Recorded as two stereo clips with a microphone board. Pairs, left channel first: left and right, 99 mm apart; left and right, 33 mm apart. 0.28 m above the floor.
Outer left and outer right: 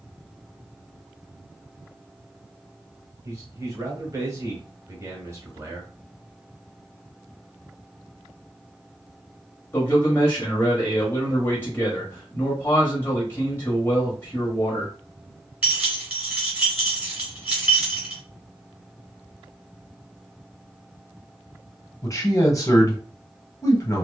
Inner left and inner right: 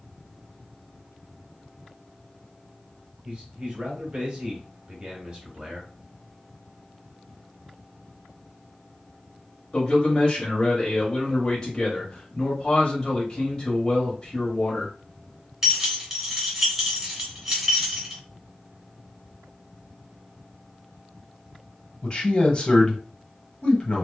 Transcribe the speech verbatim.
He's, he's rather busy, began Mister Blair. Though Gilgamesh and Arad Ea went on their way together, nor paused until they came to a well of pure water. But she answered, "Weep no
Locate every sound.
3.2 s a man speaking: 30° right (ahead or behind), 1.2 m
9.7 s a man speaking: 20° left (ahead or behind), 1.2 m
15.6 s keys jangling: 15° right (ahead or behind), 2 m
22.0 s a man speaking: 35° left (ahead or behind), 1.2 m